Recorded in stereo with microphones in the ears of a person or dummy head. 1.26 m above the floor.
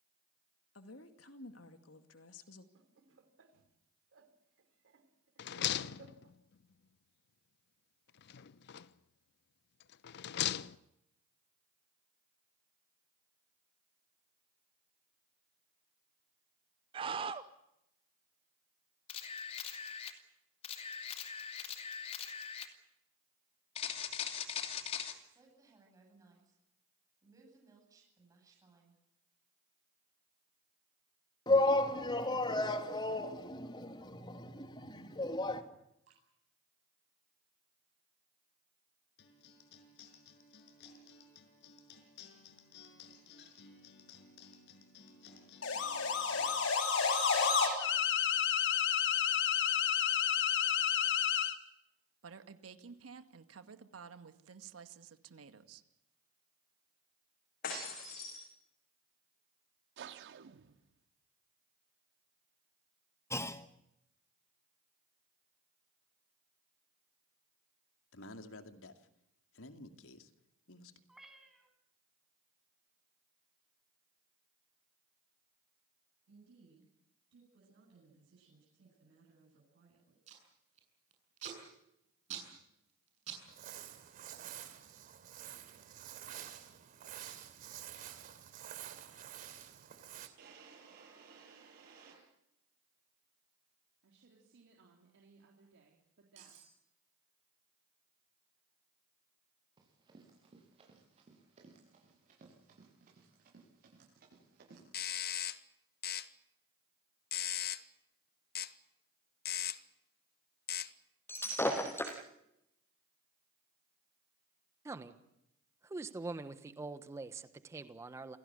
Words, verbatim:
A very common article of dress was a Open your heart, asshole. For life. Butter a baking pan and cover the bottom with thin slices of tomatoes. The man is rather deaf, and in any case, we must... Indeed, Duke was not in a position to think the matter over quietly. I should have seen it on any other day, but that... Tell me, who is the woman with the old lace at the table on our left?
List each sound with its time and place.
0.8 s a woman speaking: 75° left (ahead or behind), 2 m
2.8 s laughter: 85° right, 3.5 m
5.4 s a rattle: 65° left (ahead or behind), 0.8 m
16.9 s a scream: 25° right (ahead or behind), 0.6 m
19.1 s a camera shutter: 40° left (ahead or behind), 2.5 m
25.3 s a woman speaking: 20° right (ahead or behind), 10 m
31.5 s a shout: 30° left (ahead or behind), 2 m
36.1 s dripping: 65° right (ahead or behind), 8.5 m
39.2 s a guitar: 70° left (ahead or behind), 5 m
45.6 s a siren: 65° left (ahead or behind), 3 m; by 47.7 s 60° left (ahead or behind), 4.5 m
47.8 s an alarm: 75° left (ahead or behind), 2.0 m
52.2 s a woman speaking: 80° right, 2 m
57.6 s breaking glass: 65° left (ahead or behind), 7.5 m
60.0 s a whoosh: 70° right (ahead or behind), 1.5 m
63.3 s a clunk: 15° left (ahead or behind), 0.9 m
68.1 s a man speaking: 85° left, 2 m
71.1 s a cat meowing: 5° right (ahead or behind), 3.5 m
76.3 s a woman speaking: 70° right (ahead or behind), 10 m
80.3 s tape being pulled: 40° right (ahead or behind), 7.5 m
83.5 s crumpling: 50° right (ahead or behind), 2.5 m
90.4 s a drawer: 60° right (ahead or behind), 7 m
94.0 s a woman speaking: 75° right (ahead or behind), 3.5 m
96.4 s cutlery clinking: 40° right (ahead or behind), 7.5 m
99.8 s running footsteps: 25° right (ahead or behind), 8 m; by 104.8 s 60° right (ahead or behind), 13 m
104.9 s a doorbell: 50° left (ahead or behind), 1.0 m
111.3 s breaking glass: 15° left (ahead or behind), 3.5 m
114.8 s a man speaking: 10° right (ahead or behind), 1.2 m